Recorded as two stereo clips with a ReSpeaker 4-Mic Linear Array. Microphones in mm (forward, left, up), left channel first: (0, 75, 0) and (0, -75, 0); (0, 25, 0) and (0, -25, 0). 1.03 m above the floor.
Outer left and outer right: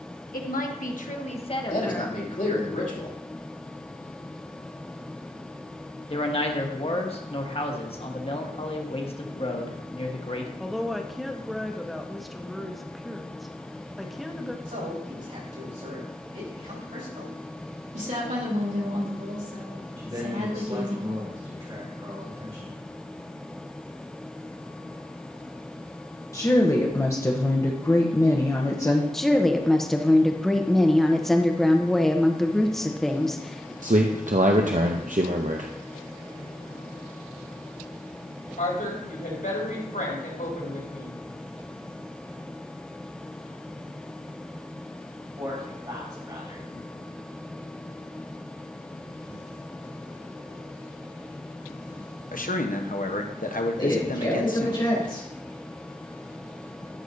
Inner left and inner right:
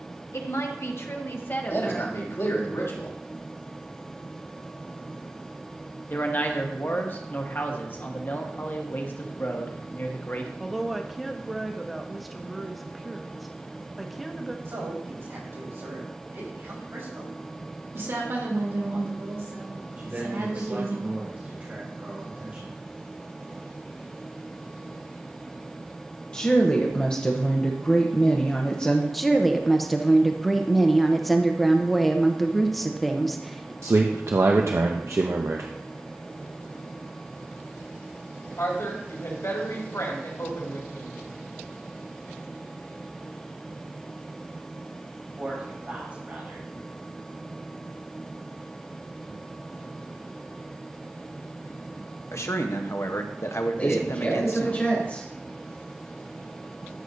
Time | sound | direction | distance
0.3 | a woman speaking | 70° left (ahead or behind) | 1.6 m
1.7 | a man speaking | 60° left (ahead or behind) | 2.5 m
6.1 | a man speaking | 40° left (ahead or behind) | 1.3 m
10.6 | a woman speaking | centre (ahead or behind) | 1.0 m
14.7 | a man speaking | 60° right (ahead or behind) | 4.5 m
17.9 | a woman speaking | 55° right (ahead or behind) | 3.5 m
20.0 | a man speaking | 40° right (ahead or behind) | 3 m
26.3 | a woman speaking | 20° left (ahead or behind) | 0.8 m
29.1 | a woman speaking | centre (ahead or behind) | 0.7 m
33.8 | a man speaking | 60° right (ahead or behind) | 0.7 m
38.6 | a woman speaking | 75° left (ahead or behind) | 4 m
45.4 | a man speaking | 30° right (ahead or behind) | 5 m
52.3 | a man speaking | 65° left (ahead or behind) | 1.0 m
53.8 | a man speaking | 30° left (ahead or behind) | 4 m